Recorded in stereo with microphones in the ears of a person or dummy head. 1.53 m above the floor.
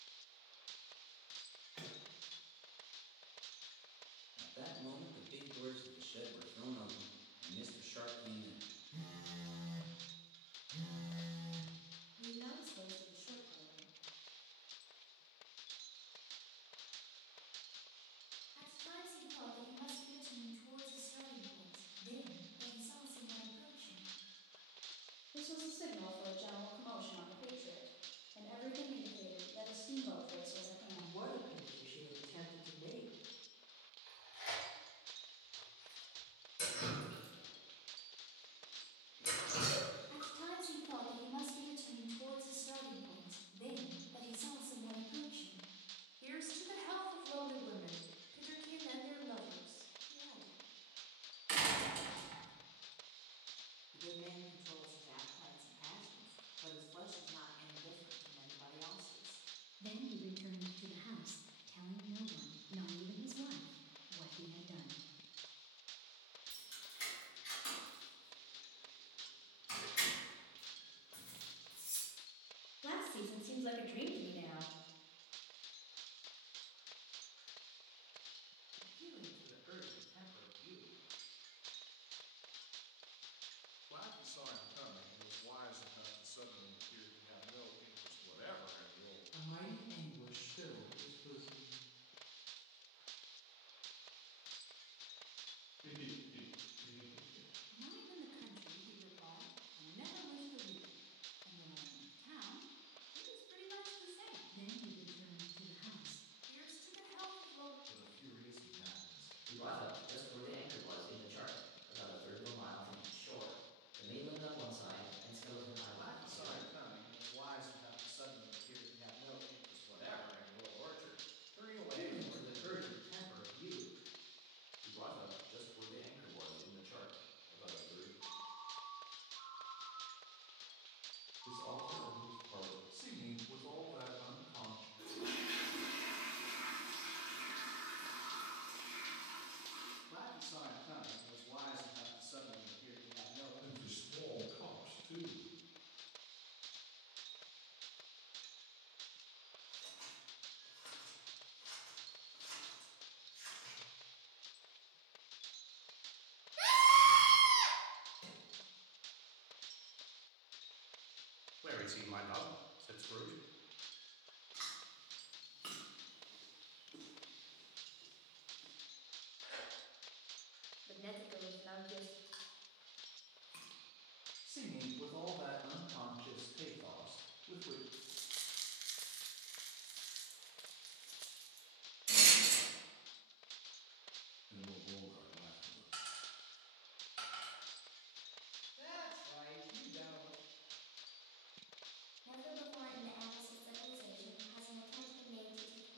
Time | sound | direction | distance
1.8 | a microwave | centre (ahead or behind) | 0.7 m
4.4 | a man speaking | 30° right (ahead or behind) | 0.8 m
8.9 | a phone buzzing | 25° right (ahead or behind) | 0.6 m
12.2 | a woman speaking | 75° left (ahead or behind) | 1.2 m
18.6 | a woman speaking | 40° left (ahead or behind) | 1.2 m
25.3 | a woman speaking | 25° left (ahead or behind) | 0.7 m
30.9 | a woman speaking | 35° left (ahead or behind) | 1.3 m
34.1 | tearing paper | 65° left (ahead or behind) | 0.7 m
36.6 | dripping | 50° left (ahead or behind) | 1.1 m
40.1 | a woman speaking | 20° left (ahead or behind) | 0.9 m
46.2 | a woman speaking | 60° right (ahead or behind) | 1.0 m
51.5 | a door slam | 40° right (ahead or behind) | 0.8 m
53.9 | a woman speaking | 10° left (ahead or behind) | 1.3 m
59.8 | a woman speaking | 30° right (ahead or behind) | 0.6 m
66.5 | keys jangling | 60° left (ahead or behind) | 1.5 m
72.8 | a woman speaking | 35° left (ahead or behind) | 0.8 m
78.8 | a man speaking | 50° right (ahead or behind) | 0.7 m
83.9 | a man speaking | 70° left (ahead or behind) | 0.5 m
89.3 | a woman speaking | 45° left (ahead or behind) | 0.6 m
95.8 | laughter | 50° left (ahead or behind) | 1.4 m
97.7 | a woman speaking | 45° right (ahead or behind) | 0.5 m
104.5 | a woman speaking | 75° left (ahead or behind) | 0.7 m
106.5 | a woman speaking | 65° left (ahead or behind) | 0.8 m
107.9 | a man speaking | 50° left (ahead or behind) | 1.7 m
109.5 | a man speaking | 45° left (ahead or behind) | 1.8 m
116.0 | a man speaking | 65° left (ahead or behind) | 1.6 m
121.8 | a man speaking | 50° left (ahead or behind) | 0.7 m
124.8 | a man speaking | 45° left (ahead or behind) | 1.6 m
128.2 | a ringtone | centre (ahead or behind) | 1.1 m
131.4 | a man speaking | 20° left (ahead or behind) | 0.9 m
132.9 | a man speaking | 5° left (ahead or behind) | 0.9 m
135.0 | a toilet flushing | 15° left (ahead or behind) | 0.9 m
140.1 | a man speaking | 85° left | 1.6 m
143.6 | a man speaking | 85° left | 1.1 m
149.7 | scissors | 65° left (ahead or behind) | 2.0 m
156.6 | a scream | 60° right (ahead or behind) | 0.7 m
158.2 | a microwave | 65° left (ahead or behind) | 1.0 m
161.6 | a man speaking | 65° right (ahead or behind) | 0.7 m
164.5 | chewing | 5° left (ahead or behind) | 0.6 m
169.4 | tearing paper | 50° left (ahead or behind) | 1.1 m
170.9 | a woman speaking | 5° right (ahead or behind) | 0.6 m
172.2 | chewing | 60° left (ahead or behind) | 0.6 m
174.4 | a man speaking | 30° right (ahead or behind) | 0.5 m
177.9 | crumpling | 55° right (ahead or behind) | 0.5 m
182.1 | a rattle | 60° right (ahead or behind) | 0.8 m
184.5 | a man speaking | 55° right (ahead or behind) | 0.9 m
185.9 | a dropped coin | 35° right (ahead or behind) | 1.0 m
188.8 | a woman speaking | 50° left (ahead or behind) | 0.9 m
192.2 | a woman speaking | 80° left | 1.6 m